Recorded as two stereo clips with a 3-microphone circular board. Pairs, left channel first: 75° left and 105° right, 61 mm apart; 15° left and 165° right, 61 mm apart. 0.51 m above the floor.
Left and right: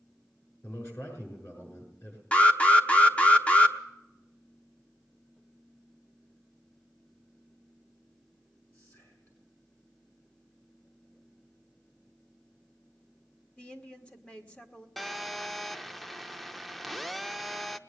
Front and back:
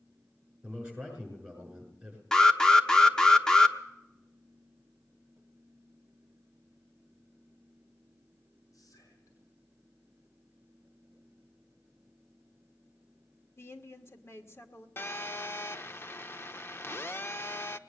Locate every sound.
0.6 s a man speaking: 120° left, 7 m
2.3 s an alarm: 75° left, 1.0 m
8.7 s whispering: 40° left, 5 m
13.6 s a woman speaking: 10° left, 1.6 m
15.0 s a phone buzzing: 15° right, 0.6 m